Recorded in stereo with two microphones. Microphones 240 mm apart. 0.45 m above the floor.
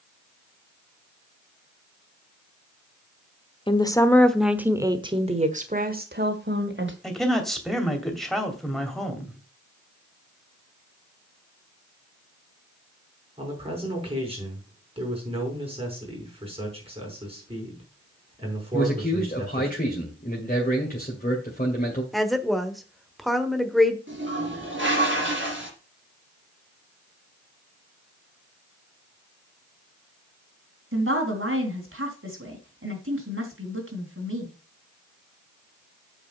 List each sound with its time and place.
3.7 s a woman speaking: 20° left (ahead or behind), 1.0 m; by 6.9 s 50° right (ahead or behind), 1.7 m
7.0 s a man speaking: centre (ahead or behind), 2.5 m
13.4 s a man speaking: 25° right (ahead or behind), 5.5 m
18.7 s a man speaking: 35° left (ahead or behind), 2 m
22.1 s a woman speaking: centre (ahead or behind), 1.3 m
24.1 s a toilet flushing: 55° right (ahead or behind), 3.5 m
30.9 s a woman speaking: 60° right (ahead or behind), 3 m